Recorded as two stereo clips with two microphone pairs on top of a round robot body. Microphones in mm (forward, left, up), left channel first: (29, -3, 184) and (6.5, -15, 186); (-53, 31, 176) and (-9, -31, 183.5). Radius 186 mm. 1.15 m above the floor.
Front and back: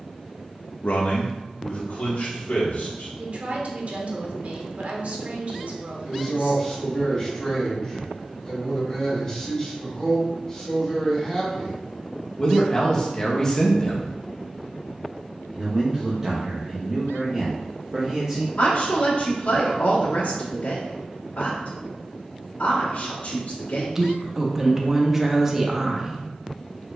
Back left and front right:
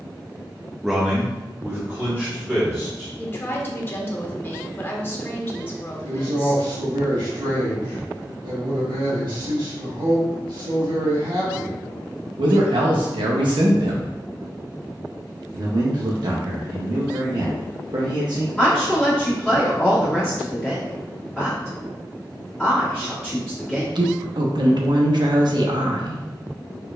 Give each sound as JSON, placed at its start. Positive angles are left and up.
{"t": 0.8, "sound": "a man speaking", "azimuth_deg": 35, "distance_m": 0.5}
{"t": 3.2, "sound": "a woman speaking", "azimuth_deg": 180, "distance_m": 1.4}
{"t": 6.0, "sound": "a man speaking", "azimuth_deg": -40, "distance_m": 1.4}
{"t": 12.4, "sound": "a man speaking", "azimuth_deg": -40, "distance_m": 0.9}
{"t": 15.5, "sound": "a man speaking", "azimuth_deg": -80, "distance_m": 0.7}
{"t": 18.6, "sound": "a woman speaking", "azimuth_deg": 45, "distance_m": 1.5}
{"t": 23.9, "sound": "a woman speaking", "azimuth_deg": -75, "distance_m": 0.9}